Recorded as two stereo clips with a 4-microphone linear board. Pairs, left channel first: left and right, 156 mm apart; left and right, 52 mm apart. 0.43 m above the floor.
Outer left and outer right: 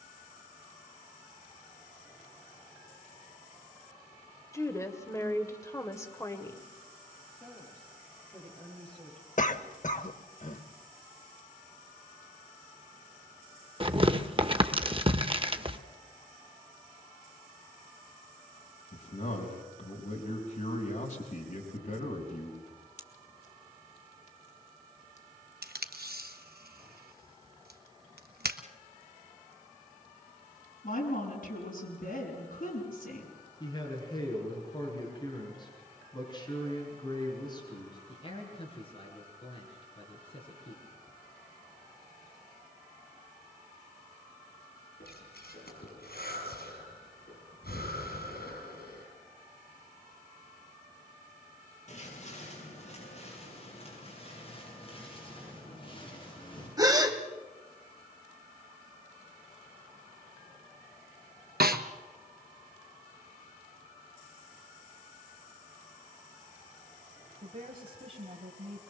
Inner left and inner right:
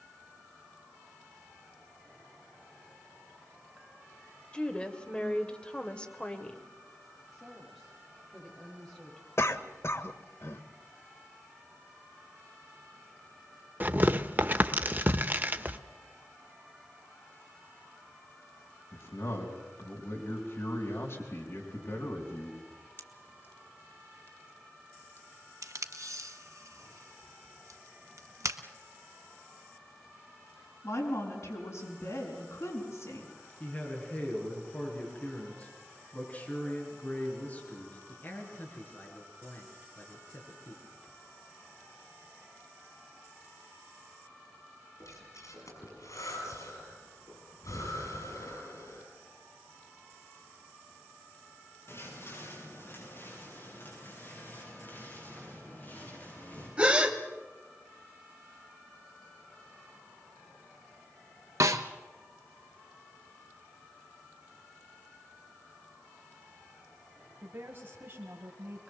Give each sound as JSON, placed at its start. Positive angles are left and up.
{"t": 4.5, "sound": "a woman speaking", "side_deg": 20, "distance_m": 1.9}
{"t": 7.3, "sound": "a woman speaking", "side_deg": 5, "distance_m": 9.0}
{"t": 9.4, "sound": "a cough", "side_deg": 55, "distance_m": 1.4}
{"t": 13.8, "sound": "tearing paper", "side_deg": -35, "distance_m": 1.0}
{"t": 18.9, "sound": "a man speaking", "side_deg": 55, "distance_m": 3.5}
{"t": 23.0, "sound": "a pop", "side_deg": 45, "distance_m": 1.8}
{"t": 25.6, "sound": "tape being pulled", "side_deg": -85, "distance_m": 1.1}
{"t": 30.8, "sound": "a woman speaking", "side_deg": 65, "distance_m": 5.5}
{"t": 33.6, "sound": "a man speaking", "side_deg": 30, "distance_m": 6.0}
{"t": 38.1, "sound": "a man speaking", "side_deg": 35, "distance_m": 6.0}
{"t": 45.0, "sound": "breathing", "side_deg": 85, "distance_m": 5.5}
{"t": 51.9, "sound": "footsteps", "side_deg": 50, "distance_m": 8.5}
{"t": 56.8, "sound": "a gasp", "side_deg": -25, "distance_m": 1.6}
{"t": 61.6, "sound": "a snare drum", "side_deg": -80, "distance_m": 1.4}
{"t": 67.4, "sound": "a woman speaking", "side_deg": -45, "distance_m": 1.8}